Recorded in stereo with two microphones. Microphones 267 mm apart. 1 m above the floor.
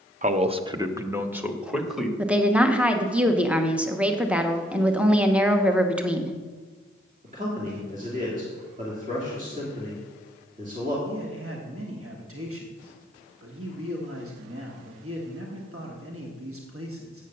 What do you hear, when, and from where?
0.2 s a man speaking: 30° right (ahead or behind), 0.7 m; by 2.1 s centre (ahead or behind), 1.6 m
2.2 s a woman speaking: 5° right (ahead or behind), 0.8 m
7.2 s a man speaking: 30° right (ahead or behind), 2.5 m
11.1 s a man speaking: 55° right (ahead or behind), 1.4 m